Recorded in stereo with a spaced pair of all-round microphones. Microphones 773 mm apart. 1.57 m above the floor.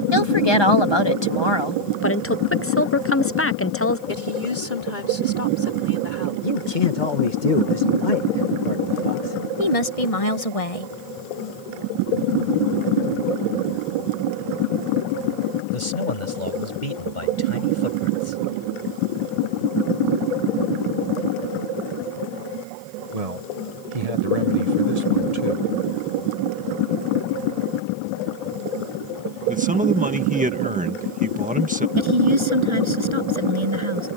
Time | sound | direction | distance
0.1 | a woman speaking | 35° left (ahead or behind) | ?
2.0 | a woman speaking | 20° left (ahead or behind) | ?
4.1 | a woman speaking | 85° left | ?
6.4 | a man speaking | 75° left (ahead or behind) | ?
9.6 | a woman speaking | 45° left (ahead or behind) | ?
15.7 | a man speaking | 75° left (ahead or behind) | ?
23.1 | a man speaking | 50° right (ahead or behind) | ?
29.5 | a man speaking | 10° right (ahead or behind) | ?
32.0 | a woman speaking | 35° right (ahead or behind) | ?